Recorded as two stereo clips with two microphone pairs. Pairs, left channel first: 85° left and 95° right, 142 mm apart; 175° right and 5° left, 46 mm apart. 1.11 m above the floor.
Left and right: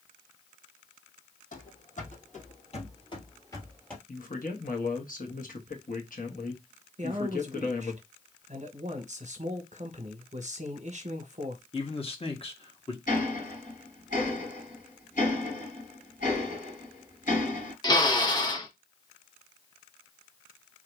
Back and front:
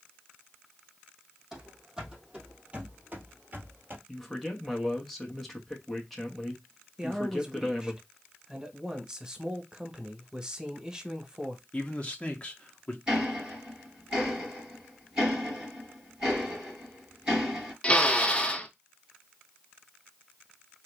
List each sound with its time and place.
1.5 s running footsteps: 80° left, 2.5 m; by 4.0 s straight ahead, 1.5 m
4.1 s a man speaking: 95° left, 1.3 m
7.0 s a man speaking: 70° right, 1.0 m
11.7 s a man speaking: 125° left, 1.2 m
13.1 s ticking: 70° left, 3 m
17.8 s a drill: 130° left, 0.8 m